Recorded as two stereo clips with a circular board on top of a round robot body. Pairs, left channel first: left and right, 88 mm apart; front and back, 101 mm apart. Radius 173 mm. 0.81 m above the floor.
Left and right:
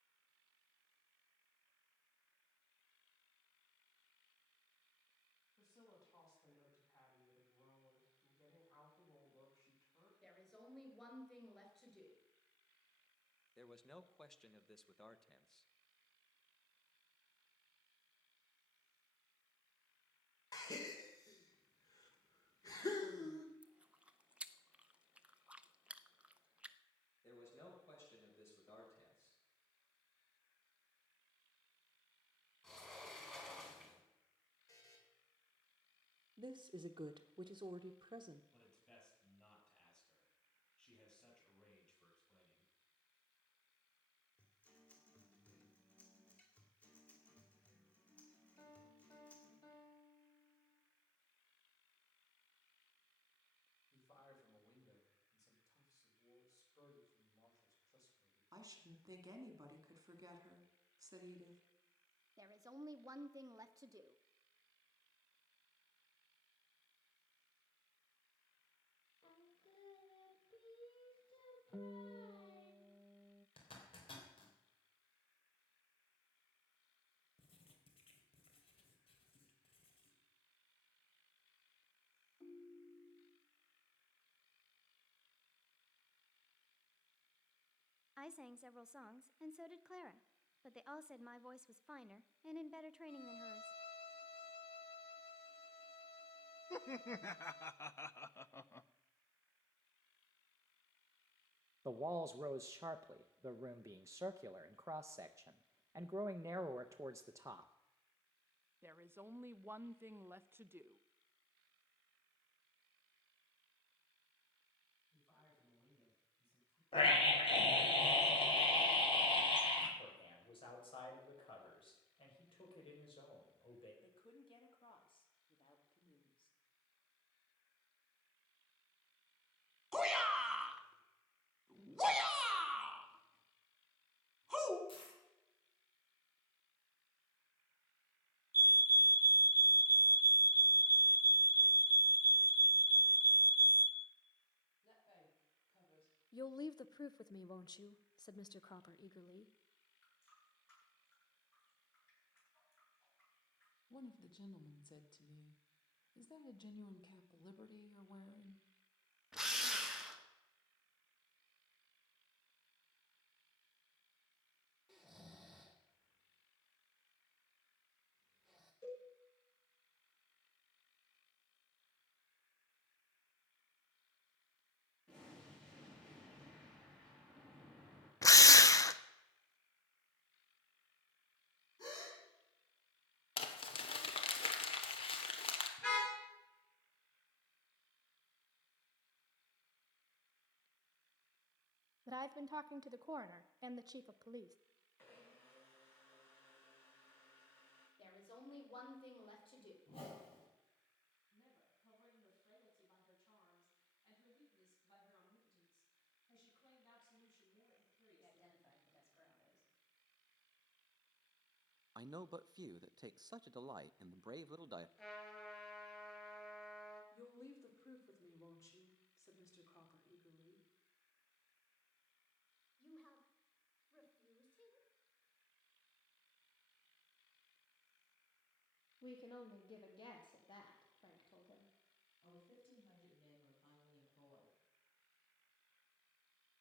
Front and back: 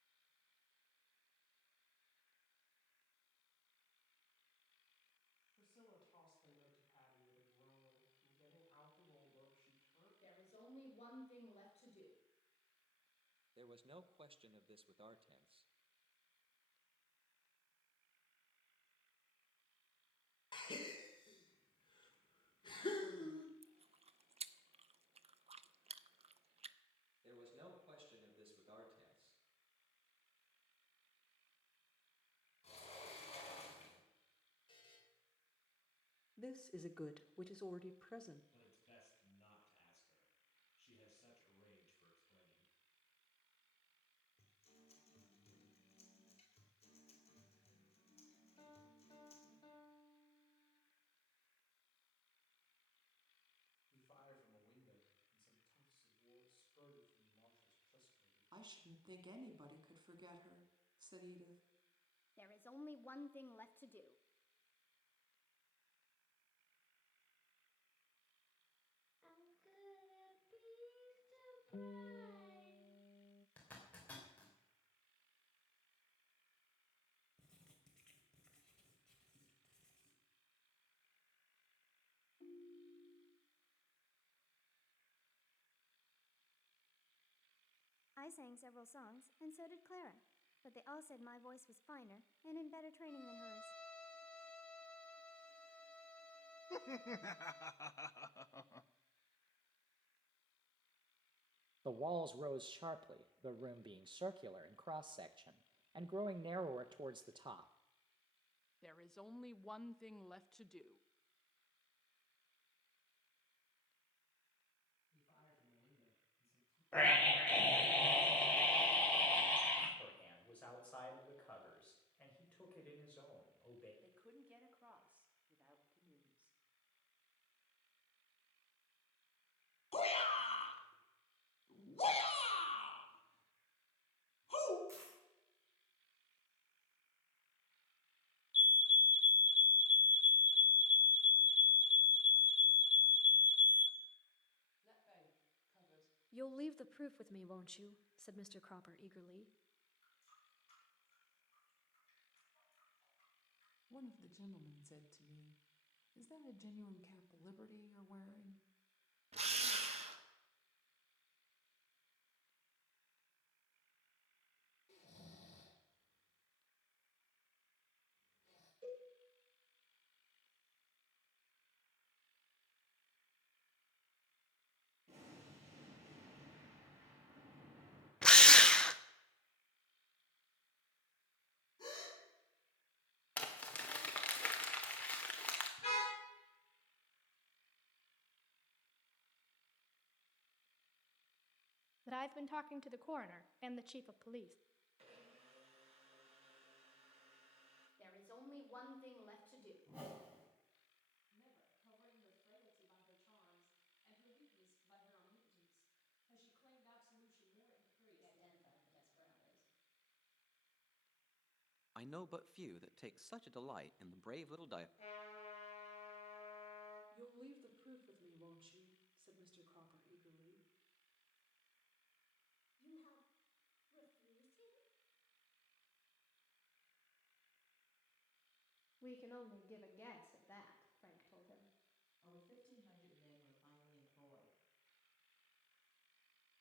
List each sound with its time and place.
5.6 s a woman speaking: 45° left, 7 m
10.2 s a woman speaking: 5° left, 4.5 m
13.6 s a man speaking: 175° left, 1.0 m
20.5 s a gasp: 45° left, 2.5 m
23.6 s chewing: 165° right, 0.6 m
27.2 s a man speaking: 150° left, 6.5 m
32.6 s a sliding door: 10° left, 4 m
34.7 s a buzzer: 40° left, 3.5 m
36.4 s a woman speaking: 85° right, 1.0 m
38.5 s a man speaking: 10° left, 8 m
44.4 s a guitar: 15° left, 2.5 m
48.6 s a piano: 45° left, 3.5 m
53.9 s a man speaking: 40° left, 5 m
58.5 s a woman speaking: 140° right, 2.5 m
62.4 s a woman speaking: 65° right, 0.9 m
69.2 s singing: 90° left, 1.6 m
71.7 s a guitar: 10° right, 0.5 m
73.6 s a zipper: 75° left, 3 m
77.4 s writing: 85° left, 2 m
82.4 s a ringtone: 20° left, 1.3 m
88.2 s a woman speaking: 20° right, 0.7 m
93.1 s a violin: 80° left, 0.5 m
96.7 s laughter: 45° left, 0.7 m
101.8 s a man speaking: 140° right, 0.6 m
108.8 s a woman speaking: 80° right, 0.7 m
115.1 s a man speaking: 25° left, 8 m
116.9 s a scream: 75° left, 4 m
120.0 s a man speaking: 75° left, 5.5 m
124.0 s a woman speaking: 105° left, 2.5 m
129.9 s a shout: 5° right, 2.5 m
134.9 s a dropped coin: 115° left, 4 m
138.5 s a fire alarm: 115° right, 1.4 m
144.8 s a woman speaking: 85° left, 6 m
146.3 s a woman speaking: 80° left, 0.8 m
150.0 s a running tap: 25° left, 9 m
153.9 s a woman speaking: 60° left, 1.6 m
159.3 s a drill: 175° right, 1.5 m
164.9 s snoring: straight ahead, 0.7 m
168.8 s a cowbell: 140° left, 7 m
175.1 s an explosion: 170° left, 5.5 m
178.2 s a drill: 75° left, 0.9 m
181.8 s a gasp: 50° left, 4.5 m
183.4 s crumpling: 75° left, 1.1 m
185.8 s a car horn: 20° left, 8.5 m
192.1 s a woman speaking: 95° right, 0.9 m
195.0 s a blender: 160° left, 2 m
198.0 s a woman speaking: 75° left, 3.5 m
199.9 s a whoosh: 100° left, 5.5 m
201.3 s a woman speaking: 60° left, 8.5 m
208.2 s a woman speaking: 35° left, 6 m
211.9 s a man speaking: 95° right, 0.6 m
215.0 s a trumpet: 5° left, 5 m
217.1 s a woman speaking: 145° left, 3 m
222.8 s a woman speaking: 15° left, 3.5 m
229.0 s a woman speaking: 70° left, 1.9 m
232.2 s a woman speaking: 75° left, 7.5 m